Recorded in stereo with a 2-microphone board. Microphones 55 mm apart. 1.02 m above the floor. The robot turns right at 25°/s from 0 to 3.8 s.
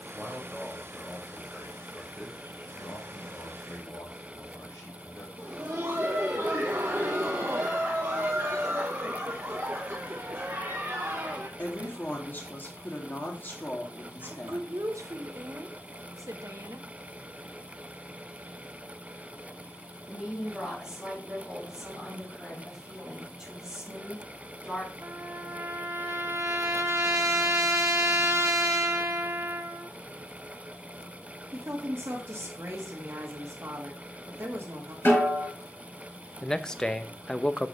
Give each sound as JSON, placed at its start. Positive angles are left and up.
{"t": 0.1, "sound": "a man speaking", "azimuth_deg": -10, "distance_m": 3.5}
{"t": 5.4, "sound": "laughter", "side_deg": -40, "distance_m": 0.8}
{"t": 11.6, "sound": "a woman speaking", "side_deg": 35, "distance_m": 2.0}
{"t": 14.2, "sound": "a woman speaking", "side_deg": -70, "distance_m": 1.0}
{"t": 20.1, "sound": "a woman speaking", "side_deg": -10, "distance_m": 4.0}
{"t": 25.0, "sound": "a trumpet", "side_deg": -70, "distance_m": 1.4}
{"t": 31.5, "sound": "a woman speaking", "side_deg": -50, "distance_m": 1.4}
{"t": 35.0, "sound": "a snare drum", "side_deg": 45, "distance_m": 4.5}
{"t": 36.4, "sound": "a man speaking", "side_deg": 10, "distance_m": 0.5}